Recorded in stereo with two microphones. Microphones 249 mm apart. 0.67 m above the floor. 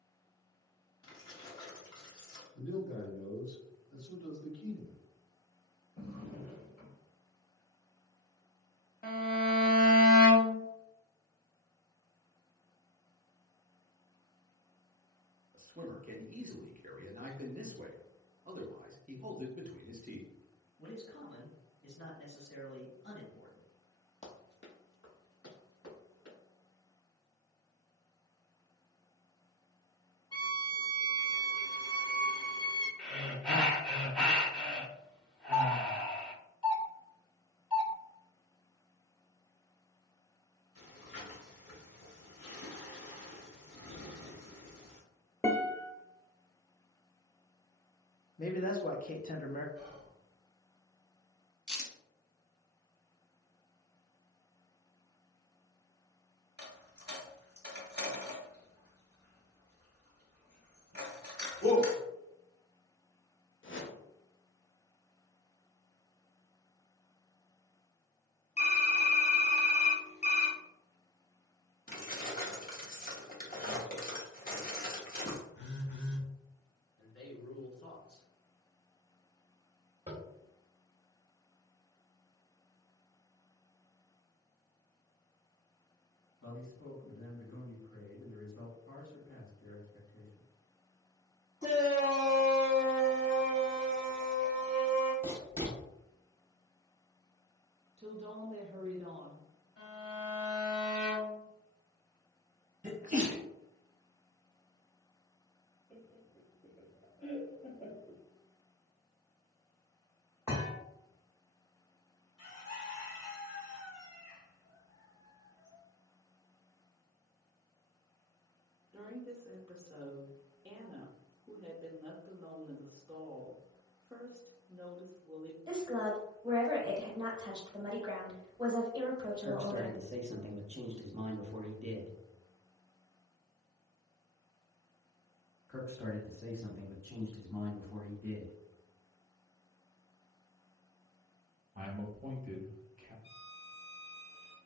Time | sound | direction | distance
1.0 | keys jangling | 15° left (ahead or behind) | 1.0 m
2.5 | a man speaking | 50° left (ahead or behind) | 1.9 m
6.0 | a drawer | 35° left (ahead or behind) | 1.4 m
9.0 | a violin | 40° left (ahead or behind) | 0.9 m
15.5 | a man speaking | 30° right (ahead or behind) | 0.6 m
20.8 | a man speaking | 50° left (ahead or behind) | 1.3 m
24.2 | running footsteps | 30° left (ahead or behind) | 0.8 m
30.3 | a violin | 15° left (ahead or behind) | 0.5 m
33.0 | breathing | centre (ahead or behind) | 0.9 m
35.5 | a doorbell | 20° right (ahead or behind) | 1.7 m
40.8 | breathing | 70° left (ahead or behind) | 1.9 m
45.4 | a guitar | 10° left (ahead or behind) | 0.5 m
48.4 | a man speaking | 35° left (ahead or behind) | 0.6 m
49.8 | whispering | 20° right (ahead or behind) | 0.8 m
51.7 | a crack | 45° left (ahead or behind) | 1.4 m
56.6 | a dropped coin | 45° right (ahead or behind) | 1.0 m
61.6 | a shout | 60° left (ahead or behind) | 1.7 m
63.6 | a whoosh | 50° left (ahead or behind) | 0.5 m
68.6 | typing on a keyboard | 30° left (ahead or behind) | 0.8 m
71.9 | keys jangling | 35° left (ahead or behind) | 0.8 m
75.5 | a phone buzzing | 45° left (ahead or behind) | 0.7 m
77.0 | a man speaking | 70° left (ahead or behind) | 1.4 m
80.1 | tapping | 25° right (ahead or behind) | 1.0 m
86.4 | a man speaking | 55° left (ahead or behind) | 1.5 m
91.6 | a shout | 30° left (ahead or behind) | 1.1 m
95.2 | writing | 25° right (ahead or behind) | 1.2 m
98.0 | a woman speaking | 25° right (ahead or behind) | 0.8 m
99.8 | a violin | 65° left (ahead or behind) | 2.0 m
102.8 | a sneeze | 30° right (ahead or behind) | 0.9 m
105.9 | laughter | 30° left (ahead or behind) | 1.2 m
110.5 | a thud | 10° right (ahead or behind) | 0.9 m
112.4 | a bird | 65° left (ahead or behind) | 1.9 m
118.9 | a woman speaking | 10° right (ahead or behind) | 0.7 m
125.7 | a woman speaking | 15° right (ahead or behind) | 0.9 m
129.4 | a man speaking | 25° right (ahead or behind) | 0.7 m
135.7 | a man speaking | 10° left (ahead or behind) | 1.5 m
141.8 | a man speaking | 35° right (ahead or behind) | 0.9 m
143.2 | a violin | 25° left (ahead or behind) | 0.6 m